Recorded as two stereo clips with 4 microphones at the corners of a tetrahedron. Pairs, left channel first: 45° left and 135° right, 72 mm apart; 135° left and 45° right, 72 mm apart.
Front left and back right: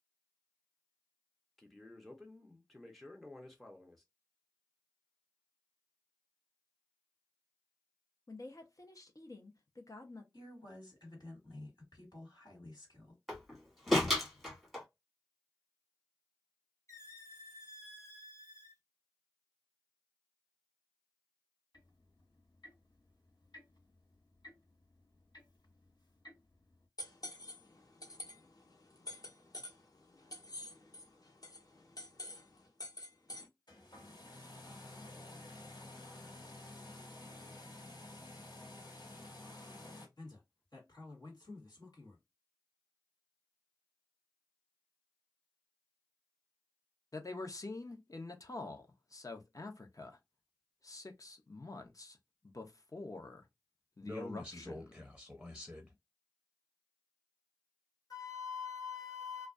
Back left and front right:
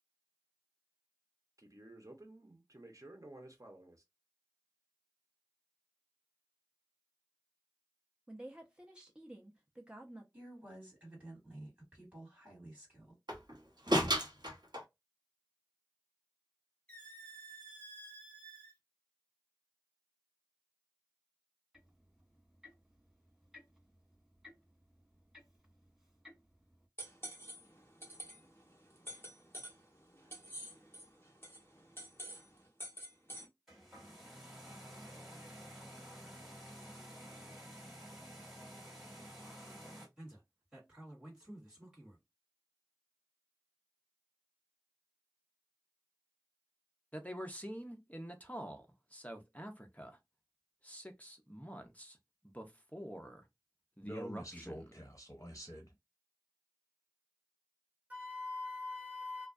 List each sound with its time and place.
1.6 s a man speaking: 45° right, 0.6 m
8.3 s a woman speaking: 25° left, 0.6 m
10.3 s a woman speaking: 25° left, 1.6 m
13.3 s a door slam: 45° right, 1.0 m
16.9 s a squeak: 65° left, 1.0 m
21.7 s ticking: 35° left, 1.8 m
27.0 s cutlery clinking: 80° left, 0.8 m
33.7 s a hair dryer: 40° left, 1.6 m
40.2 s a man speaking: 30° left, 1.8 m
47.1 s a man speaking: 70° left, 0.6 m
54.0 s a man speaking: 145° left, 0.6 m
58.1 s a flute: 20° left, 0.8 m